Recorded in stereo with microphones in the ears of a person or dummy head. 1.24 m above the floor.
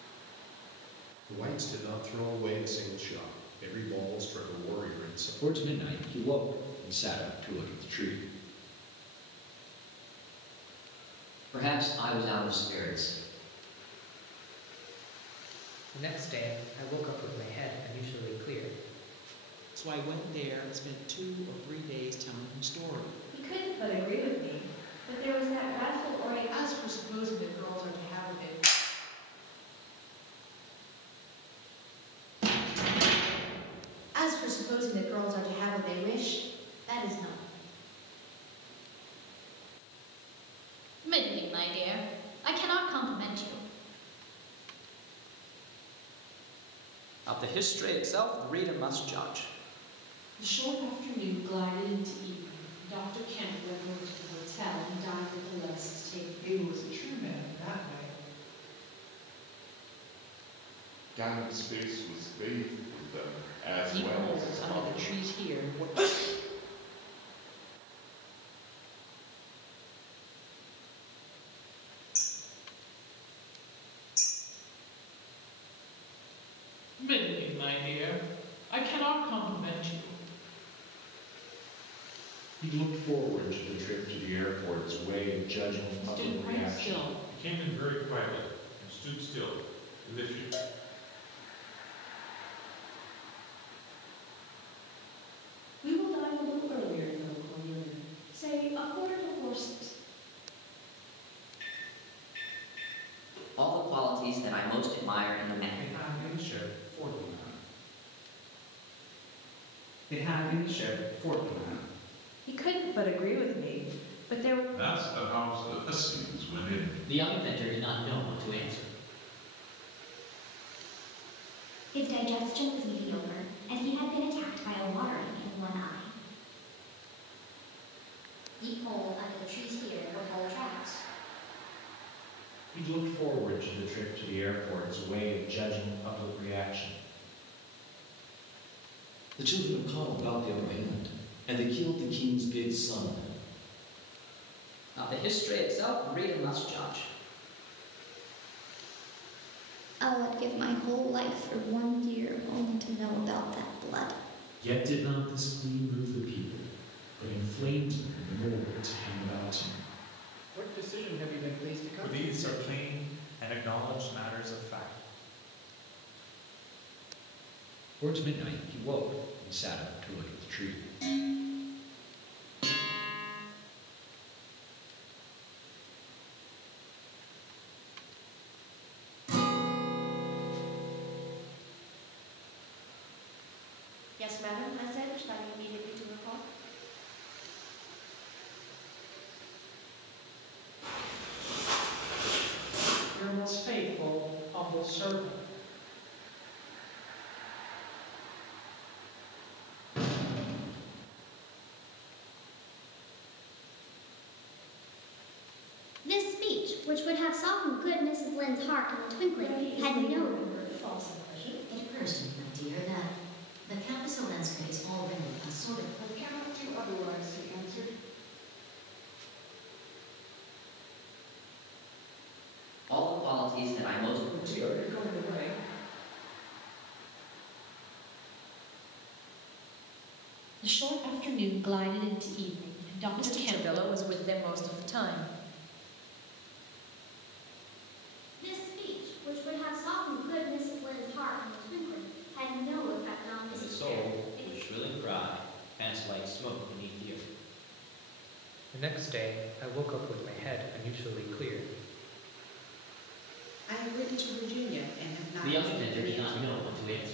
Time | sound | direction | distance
1.3 | a man speaking | 40° right (ahead or behind) | 0.7 m
5.4 | a man speaking | 25° left (ahead or behind) | 0.8 m
11.5 | a man speaking | 70° left (ahead or behind) | 1.4 m
15.9 | a man speaking | 45° left (ahead or behind) | 0.6 m
19.8 | a woman speaking | 40° right (ahead or behind) | 0.5 m
23.3 | a woman speaking | 20° right (ahead or behind) | 1.6 m
26.5 | a woman speaking | 70° left (ahead or behind) | 1.0 m
28.6 | a camera shutter | 45° left (ahead or behind) | 0.8 m
32.4 | a rattle | 40° right (ahead or behind) | 0.6 m
34.1 | a woman speaking | 60° right (ahead or behind) | 1.0 m
41.0 | a woman speaking | 75° right (ahead or behind) | 0.8 m
47.3 | a man speaking | 75° right (ahead or behind) | 0.5 m
50.4 | a woman speaking | 10° right (ahead or behind) | 1.5 m
56.4 | a woman speaking | 35° left (ahead or behind) | 1.8 m
61.2 | a man speaking | 25° right (ahead or behind) | 0.7 m
63.9 | a woman speaking | 50° right (ahead or behind) | 0.6 m
66.0 | a sneeze | 5° right (ahead or behind) | 0.7 m
72.2 | hammering | 40° left (ahead or behind) | 1.2 m
77.0 | a woman speaking | 45° left (ahead or behind) | 1.2 m
82.6 | a man speaking | 20° left (ahead or behind) | 1.4 m
86.0 | a woman speaking | 10° left (ahead or behind) | 0.7 m
87.3 | a man speaking | 40° left (ahead or behind) | 1.3 m
90.5 | a cowbell | 70° left (ahead or behind) | 0.5 m
95.8 | a woman speaking | 65° left (ahead or behind) | 2.0 m
101.6 | a microwave | 80° left | 0.8 m
103.6 | a man speaking | 75° left (ahead or behind) | 0.9 m
105.8 | a man speaking | 40° right (ahead or behind) | 1.3 m
110.1 | a man speaking | 20° left (ahead or behind) | 1.7 m
112.5 | a woman speaking | 75° left (ahead or behind) | 0.7 m
114.7 | a man speaking | 55° right (ahead or behind) | 1.7 m
117.1 | a man speaking | 25° left (ahead or behind) | 1.6 m
121.9 | a woman speaking | 65° left (ahead or behind) | 1.2 m
128.6 | a woman speaking | 75° left (ahead or behind) | 1.9 m
132.7 | a man speaking | 50° left (ahead or behind) | 1.8 m
139.4 | a man speaking | 35° left (ahead or behind) | 1.2 m
145.0 | a man speaking | 50° left (ahead or behind) | 0.6 m
150.0 | a woman speaking | 40° right (ahead or behind) | 0.6 m
154.6 | a man speaking | 65° right (ahead or behind) | 1.7 m
160.6 | a man speaking | 15° right (ahead or behind) | 0.8 m
162.0 | a man speaking | 60° left (ahead or behind) | 0.7 m
168.0 | a man speaking | 5° right (ahead or behind) | 0.8 m
171.0 | dishes clattering | 40° left (ahead or behind) | 1.9 m
172.6 | a guitar | 25° right (ahead or behind) | 0.7 m
179.3 | a guitar | 55° right (ahead or behind) | 0.7 m
184.2 | a woman speaking | 45° right (ahead or behind) | 0.7 m
190.8 | footsteps | centre (ahead or behind) | 1.8 m
193.1 | a woman speaking | 70° left (ahead or behind) | 1.9 m
199.9 | an explosion | 5° left (ahead or behind) | 0.6 m
206.1 | a woman speaking | 40° left (ahead or behind) | 0.7 m
209.3 | a woman speaking | 30° right (ahead or behind) | 1.2 m
211.7 | a woman speaking | 55° right (ahead or behind) | 1.3 m
216.0 | a woman speaking | 45° left (ahead or behind) | 1.4 m
222.9 | a man speaking | 65° left (ahead or behind) | 1.9 m
224.3 | a man speaking | 20° right (ahead or behind) | 0.7 m
230.6 | a woman speaking | 10° right (ahead or behind) | 0.8 m
233.2 | a woman speaking | 75° right (ahead or behind) | 0.6 m
238.4 | a woman speaking | 60° left (ahead or behind) | 1.9 m
243.5 | a man speaking | 45° left (ahead or behind) | 0.7 m
248.7 | a man speaking | 10° right (ahead or behind) | 0.7 m
253.7 | a woman speaking | 35° left (ahead or behind) | 0.9 m
255.4 | a man speaking | 50° right (ahead or behind) | 0.7 m